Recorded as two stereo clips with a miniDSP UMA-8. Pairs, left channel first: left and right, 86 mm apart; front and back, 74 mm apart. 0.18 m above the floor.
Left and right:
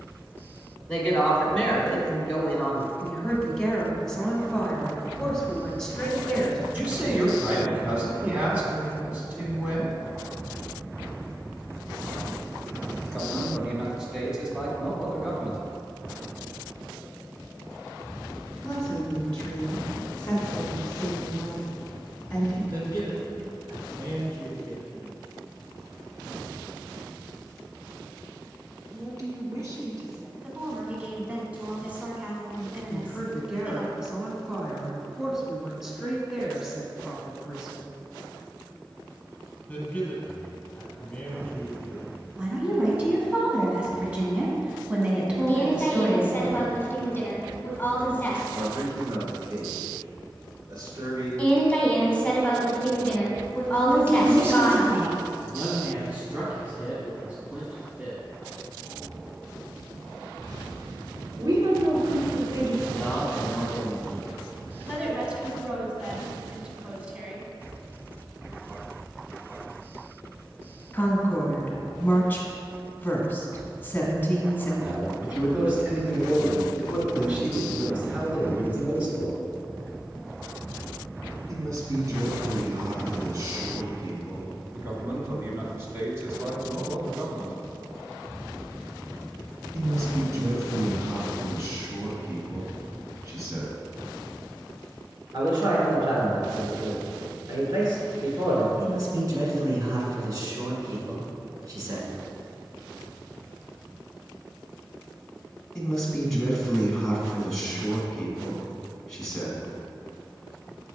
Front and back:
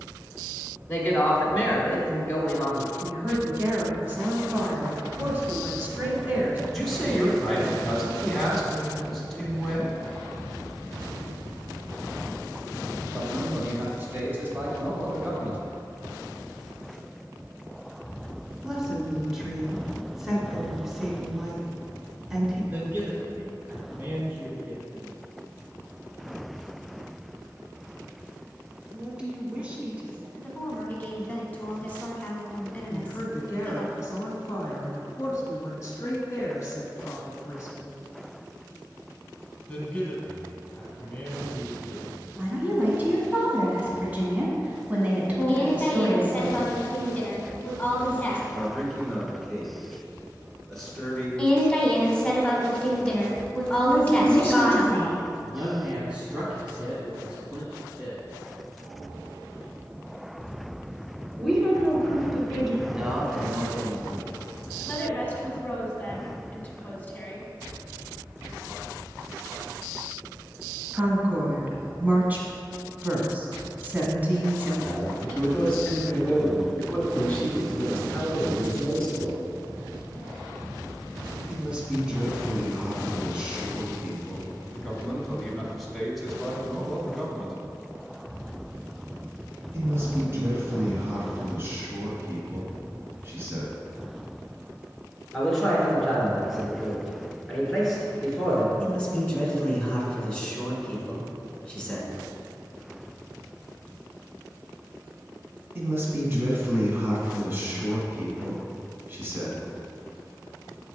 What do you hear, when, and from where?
0.9 s a woman speaking: 30° left, 1.0 m
3.0 s a woman speaking: 165° left, 1.3 m
6.7 s a man speaking: 75° right, 1.5 m
13.0 s a man speaking: 165° right, 1.6 m
18.6 s a woman speaking: 105° left, 1.1 m
22.7 s a man speaking: 125° right, 1.9 m
28.9 s a woman speaking: 110° right, 1.6 m
30.4 s a woman speaking: 35° right, 1.1 m
32.9 s a woman speaking: 15° right, 1.2 m
39.7 s a man speaking: 50° left, 1.6 m
42.4 s a woman speaking: 145° right, 1.3 m
45.5 s a woman speaking: 50° left, 1.4 m
48.5 s a man speaking: 85° right, 2 m
51.4 s a woman speaking: 45° left, 1.1 m
53.8 s a woman speaking: 55° right, 1.7 m
55.4 s a man speaking: 130° right, 1.3 m
61.4 s a woman speaking: 90° right, 2.0 m
62.8 s a man speaking: 125° left, 1.0 m
64.9 s a woman speaking: 30° right, 1.2 m
70.9 s a woman speaking: 135° left, 1.1 m
74.8 s a man speaking: 40° right, 1.5 m
81.5 s a man speaking: 105° right, 1.6 m
84.7 s a man speaking: 90° right, 1.3 m
89.7 s a man speaking: 130° right, 2 m
95.3 s a man speaking: 85° right, 2 m
98.8 s a man speaking: 70° right, 1.7 m
105.8 s a man speaking: 170° left, 1.6 m